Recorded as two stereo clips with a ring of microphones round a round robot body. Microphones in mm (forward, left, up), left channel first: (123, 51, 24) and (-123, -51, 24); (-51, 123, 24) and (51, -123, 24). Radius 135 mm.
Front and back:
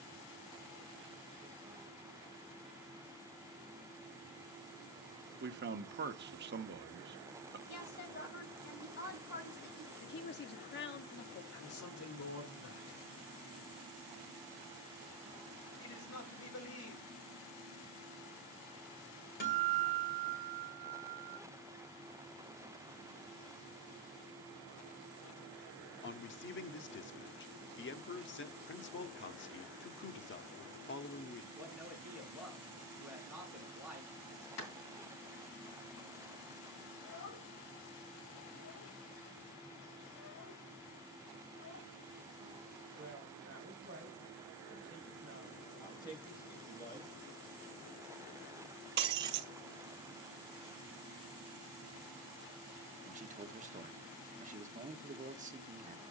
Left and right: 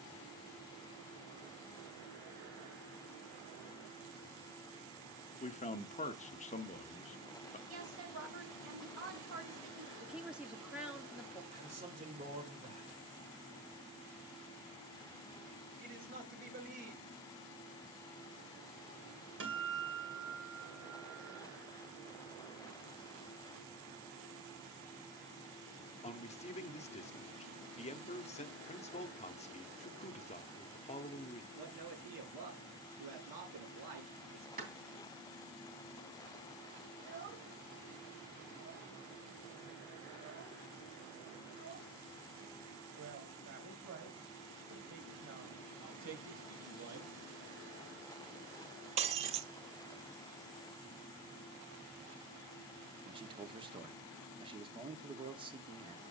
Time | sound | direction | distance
5.4 | a man speaking | 165° left | 0.8 m
7.7 | a woman speaking | 30° right | 3 m
10.0 | a woman speaking | 15° left | 1.1 m
11.5 | a man speaking | 5° right | 2.5 m
15.8 | a man speaking | 10° right | 2.5 m
19.4 | a guitar | 30° right | 2.5 m
26.0 | a man speaking | 55° left | 0.9 m
31.6 | a man speaking | 70° right | 5.5 m
34.6 | a clap | 10° right | 3 m
37.0 | a child speaking | 20° right | 2.0 m
43.0 | a woman speaking | 105° right | 3 m
45.8 | a man speaking | 55° right | 3 m
49.0 | breaking glass | 125° right | 0.7 m
53.0 | a man speaking | 125° right | 1.0 m